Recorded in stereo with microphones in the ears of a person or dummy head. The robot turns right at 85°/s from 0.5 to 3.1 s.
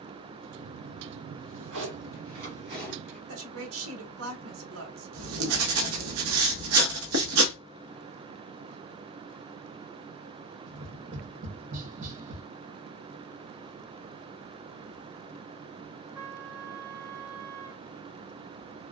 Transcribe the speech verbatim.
Such a great sheet of blackness flows.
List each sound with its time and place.
1.3 s a drawer: 35° right (ahead or behind), 1.7 m; by 3.2 s 10° left (ahead or behind), 1.7 m
3.3 s a woman speaking: 80° right, 1.4 m
5.1 s writing: 75° right (ahead or behind), 0.9 m
10.7 s tapping: 35° right (ahead or behind), 1.0 m
16.1 s a trumpet: 15° right (ahead or behind), 0.9 m